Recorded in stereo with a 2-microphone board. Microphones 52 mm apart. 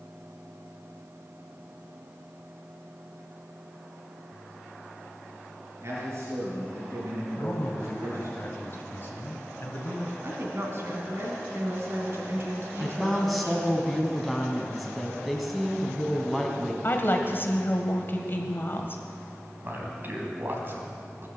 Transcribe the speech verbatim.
That is so neat that they make local figures judges easily. And the new I think not so recommend. And those are the entrance I fees. found several beautiful diamonds, but they seemed a little lightweight. I'd like to see her walking eight miles. I'm Gabe Watson.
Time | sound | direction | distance
5.8 | a man speaking | 55° right (ahead or behind) | 7 m
7.4 | a man speaking | 40° left (ahead or behind) | 3 m
10.2 | a woman speaking | 50° right (ahead or behind) | 3 m
12.8 | a woman speaking | centre (ahead or behind) | 3 m
16.8 | a woman speaking | 45° left (ahead or behind) | 2 m
19.6 | a man speaking | 45° right (ahead or behind) | 3.5 m